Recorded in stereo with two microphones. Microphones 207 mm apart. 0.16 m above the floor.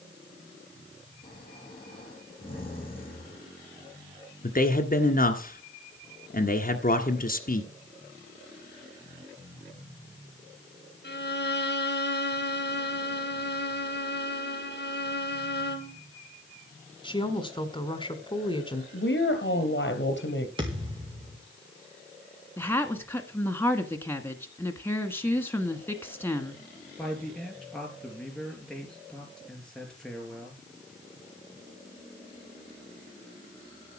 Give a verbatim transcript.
But they had been enough, and they had brought him to speak. She almost felt the rush of foliage and... We're all liable to make... The hat was cut from the heart of the cabbage, and a pair of shoes from the thick stem. By the edge of the river, they stopped and said farewell.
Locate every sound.
1.2 s snoring: 25° left (ahead or behind), 6.5 m
4.4 s a man speaking: 45° left (ahead or behind), 1.7 m
11.0 s a violin: 55° left (ahead or behind), 2 m
17.0 s a woman speaking: 25° left (ahead or behind), 1.6 m
18.9 s a woman speaking: 65° left (ahead or behind), 3 m
20.6 s a thud: 25° right (ahead or behind), 4.5 m
22.6 s a woman speaking: 10° left (ahead or behind), 1.8 m
27.0 s a man speaking: 5° left (ahead or behind), 4 m